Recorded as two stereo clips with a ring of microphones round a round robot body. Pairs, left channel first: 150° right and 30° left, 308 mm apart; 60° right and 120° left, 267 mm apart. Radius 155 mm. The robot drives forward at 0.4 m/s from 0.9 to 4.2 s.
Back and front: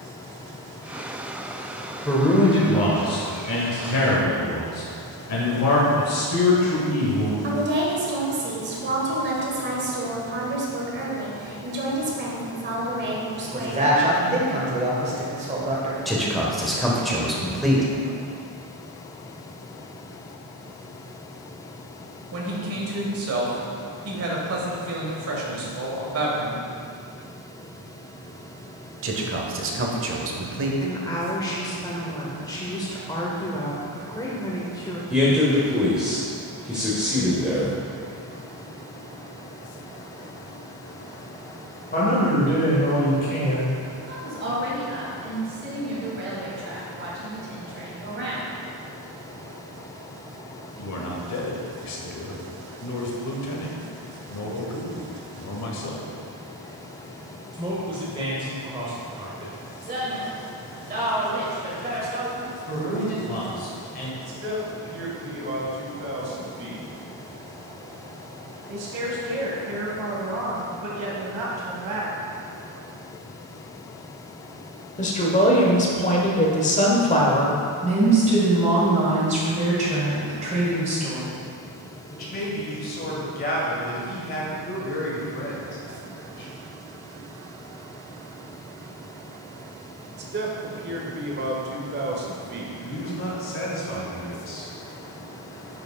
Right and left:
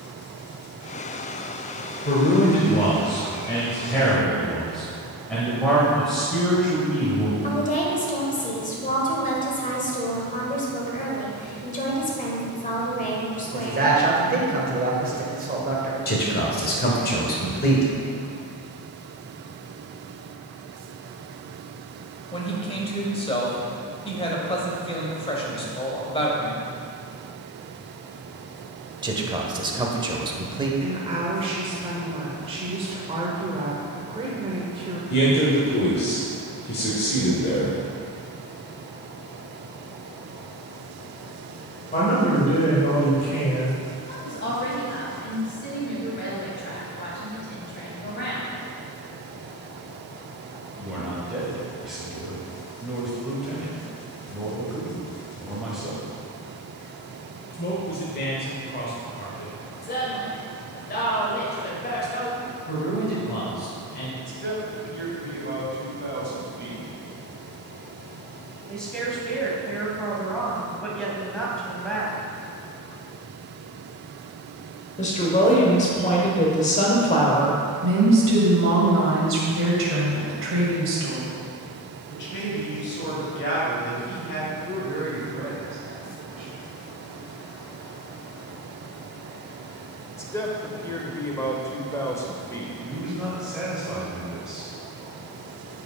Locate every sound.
2.0 s a man speaking: 70° right, 0.9 m; by 7.3 s 145° right, 1.1 m
7.4 s a woman speaking: 10° right, 1.5 m
13.5 s a man speaking: 85° left, 1.6 m
16.1 s a man speaking: 60° right, 1.3 m
22.3 s a man speaking: 5° left, 1.5 m
29.0 s a man speaking: 55° left, 1.0 m
30.8 s a woman speaking: 150° left, 0.8 m
35.1 s a man speaking: 55° right, 1.0 m
41.9 s a man speaking: 105° right, 1.6 m
44.1 s a woman speaking: 20° right, 2.5 m
50.8 s a man speaking: 150° right, 1.3 m
57.5 s a man speaking: 35° right, 1.0 m
59.8 s a woman speaking: 20° right, 1.6 m
62.7 s a man speaking: 100° right, 1.8 m
64.2 s a man speaking: 80° left, 2 m
68.7 s a woman speaking: 25° left, 2 m
75.0 s a woman speaking: 105° right, 1.0 m
77.8 s a woman speaking: 95° left, 1.9 m
82.1 s a man speaking: 95° right, 1.6 m
84.6 s a man speaking: 170° left, 1.6 m
90.1 s a man speaking: 10° left, 1.1 m
92.8 s a man speaking: 155° right, 1.7 m